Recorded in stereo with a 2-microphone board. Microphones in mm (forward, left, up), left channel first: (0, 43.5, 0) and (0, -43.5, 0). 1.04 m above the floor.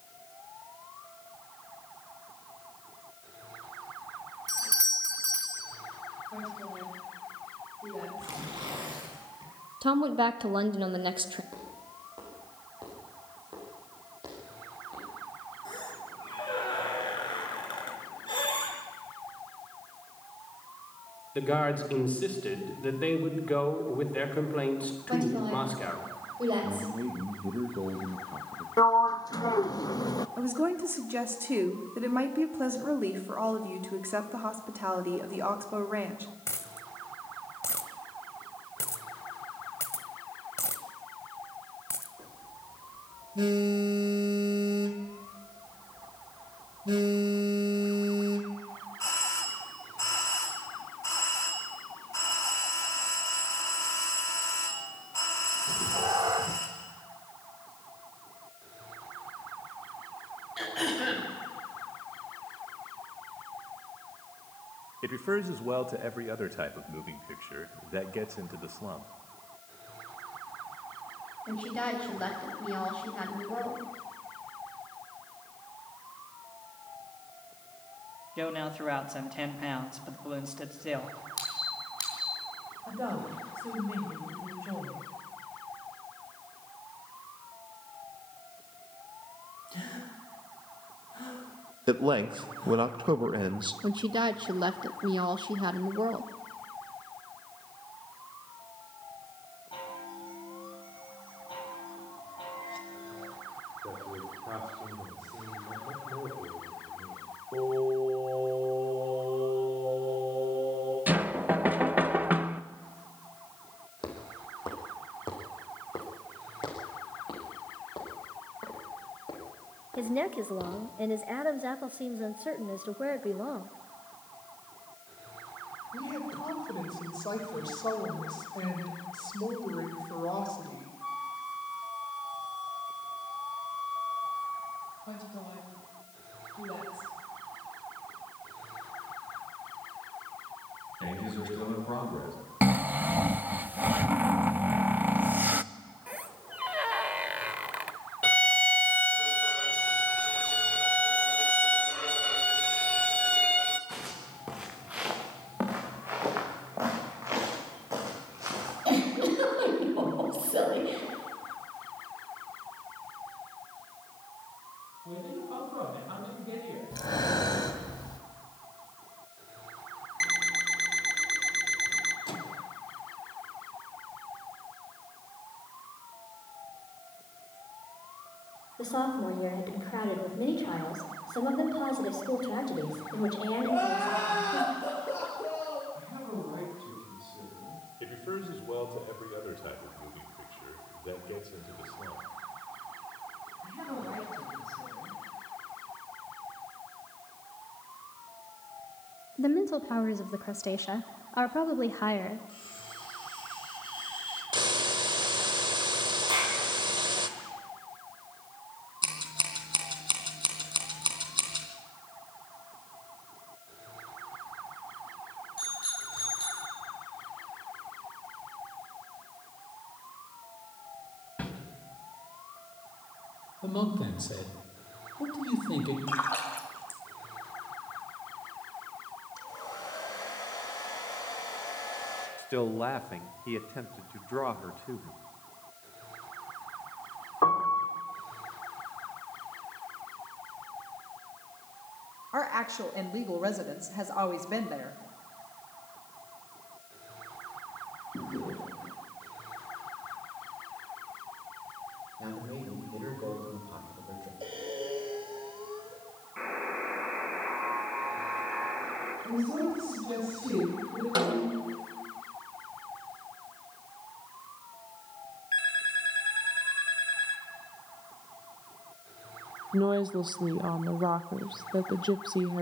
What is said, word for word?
Tom went back to London on the next train. The guards insisted that they would go with their complaints to Moscow. I was going to suggest, too, that it might be a pleasant relief for all of you to accept the hospitality of the Oxbow Ranch. It refers as well to every other type of moving picture that gets into the slum. When she died, she left me all she had in the world. Joe now threw out some ten pounds, but the balloon stood still. A dollar soon made me with joy. At length, when October ends... When she died, she left me all she had in the world. His neck is long, and his Adam's apple seems uncertain as to where it belonged. We had confidence in Cypher's sullenness and smoldering ferocity. twenty-nine. Let's. Changes are still in progress. Where did you come from and how did you get here? The sophomore year had been crowded with many trials, some of them positive school tragedies, in which Anne and Rose... I have a right to consider. It refers as well to every other type of moving picture that gets into the slum. I have a right to consider. The mental powers of the crustacea are probably higher. The monk then said, "What do you think it..." Still laughing, he attempted to draw her to him. Our actual and legal residence has always been there. Now the maiden hid her gold in the pocket of her dress. I was going to suggest to you... Noiselessly on the rockers that the gypsy had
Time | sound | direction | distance
4.5 | a doorbell | 40° right (ahead or behind) | 2.5 m
6.3 | a woman speaking | centre (ahead or behind) | 6 m
8.2 | tearing paper | 65° right (ahead or behind) | 10 m
9.8 | a woman speaking | 75° right (ahead or behind) | 1.2 m
11.5 | footsteps | 55° right (ahead or behind) | 9.5 m
15.7 | a squeak | 60° left (ahead or behind) | 3.5 m
21.4 | a man speaking | 15° left (ahead or behind) | 3 m
25.1 | a woman speaking | 65° right (ahead or behind) | 6 m
26.6 | a man speaking | 60° right (ahead or behind) | 1.5 m
28.8 | a sliding door | 45° left (ahead or behind) | 0.5 m
30.4 | a woman speaking | 25° right (ahead or behind) | 1.8 m
36.5 | a dropped coin | 30° left (ahead or behind) | 1.4 m
42.2 | a phone buzzing | 65° right (ahead or behind) | 1.9 m
49.0 | a doorbell | 35° left (ahead or behind) | 3 m
55.7 | a cat meowing | 50° right (ahead or behind) | 0.9 m
60.6 | throat clearing | 5° right (ahead or behind) | 7 m
65.0 | a man speaking | 30° right (ahead or behind) | 1.1 m
71.5 | a woman speaking | 15° left (ahead or behind) | 5 m
78.4 | a man speaking | 10° right (ahead or behind) | 2 m
81.4 | a squeak | 50° left (ahead or behind) | 4 m
82.9 | a woman speaking | 30° right (ahead or behind) | 5.5 m
89.7 | a gasp | 65° left (ahead or behind) | 6 m
91.9 | a man speaking | 65° right (ahead or behind) | 1.1 m
93.8 | a woman speaking | 60° right (ahead or behind) | 1.0 m
99.7 | a chime | 85° left | 5.5 m
103.8 | a man speaking | 40° right (ahead or behind) | 3.5 m
107.5 | singing | 60° right (ahead or behind) | 6 m
111.1 | knocking | 20° right (ahead or behind) | 0.7 m
114.0 | footsteps | 60° left (ahead or behind) | 3 m
120.0 | a woman speaking | 20° right (ahead or behind) | 1.0 m
125.9 | a woman speaking | 60° left (ahead or behind) | 5 m
131.0 | a flute | 10° right (ahead or behind) | 1.0 m
135.1 | a woman speaking | 85° left | 6.5 m
141.0 | a man speaking | 75° left (ahead or behind) | 6.5 m
142.6 | snoring | 20° right (ahead or behind) | 0.5 m
146.1 | a squeak | 15° right (ahead or behind) | 0.8 m
148.2 | a violin | 15° left (ahead or behind) | 1.2 m
153.9 | footsteps | 5° right (ahead or behind) | 3.5 m
158.8 | a giggle | 85° right | 5 m
165.1 | a man speaking | 80° right | 9 m
166.9 | breathing | 50° left (ahead or behind) | 2 m
170.2 | an alarm clock | 5° right (ahead or behind) | 1.3 m
172.3 | a microwave | 75° left (ahead or behind) | 1.8 m
178.8 | a woman speaking | 50° left (ahead or behind) | 4 m
183.7 | crying | 30° left (ahead or behind) | 9 m
185.9 | a man speaking | 80° right | 8 m
188.0 | a man speaking | 80° left | 3.5 m
193.6 | a man speaking | 45° right (ahead or behind) | 8 m
199.4 | a woman speaking | 35° left (ahead or behind) | 1.0 m
202.5 | cutlery clinking | 70° left (ahead or behind) | 4.5 m
204.5 | a hiss | 65° right (ahead or behind) | 1.3 m
206.3 | a clap | 75° right (ahead or behind) | 6.5 m
209.0 | scissors | 65° right (ahead or behind) | 3 m
215.6 | a bicycle bell | 70° left (ahead or behind) | 6 m
221.4 | a whoosh | 20° left (ahead or behind) | 3.5 m
223.6 | a man speaking | 65° left (ahead or behind) | 3.5 m
226.1 | a splash | 25° left (ahead or behind) | 2.5 m
229.4 | a hair dryer | 50° left (ahead or behind) | 4.5 m
232.4 | a man speaking | 25° left (ahead or behind) | 1.0 m
237.4 | a piano | 70° left (ahead or behind) | 3 m
242.3 | a woman speaking | 40° right (ahead or behind) | 1.8 m
248.1 | a drawer | 30° left (ahead or behind) | 5 m
252.2 | a man speaking | 50° right (ahead or behind) | 5 m
254.4 | breathing | 85° right | 3 m
256.4 | a buzzer | centre (ahead or behind) | 7.5 m
259.2 | a woman speaking | 80° right | 8.5 m
261.1 | a snare drum | 55° right (ahead or behind) | 3 m
265.5 | a phone ringing | 75° left (ahead or behind) | 2.0 m
269.7 | a woman speaking | 60° right (ahead or behind) | 0.7 m